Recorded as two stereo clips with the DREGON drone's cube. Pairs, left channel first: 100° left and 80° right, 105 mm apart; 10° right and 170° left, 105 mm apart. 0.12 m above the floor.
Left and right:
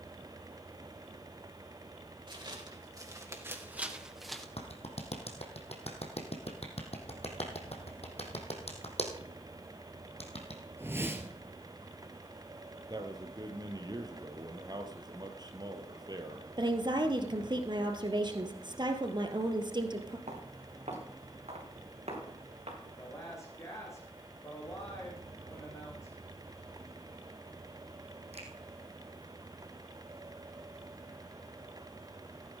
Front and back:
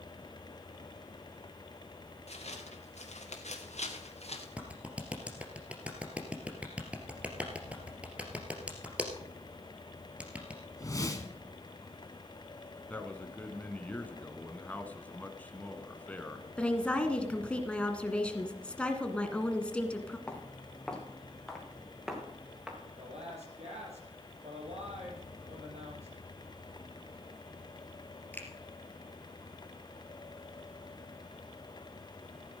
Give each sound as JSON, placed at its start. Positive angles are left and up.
{"t": 2.3, "sound": "footsteps", "azimuth_deg": -30, "distance_m": 3.5}
{"t": 4.6, "sound": "a clap", "azimuth_deg": 95, "distance_m": 2.0}
{"t": 10.8, "sound": "a whoosh", "azimuth_deg": -30, "distance_m": 1.4}
{"t": 12.9, "sound": "a man speaking", "azimuth_deg": -80, "distance_m": 1.4}
{"t": 16.6, "sound": "a woman speaking", "azimuth_deg": -85, "distance_m": 1.6}
{"t": 20.3, "sound": "footsteps", "azimuth_deg": -90, "distance_m": 3.5}
{"t": 22.8, "sound": "a woman speaking", "azimuth_deg": 165, "distance_m": 6.0}
{"t": 28.3, "sound": "a finger snap", "azimuth_deg": -85, "distance_m": 3.0}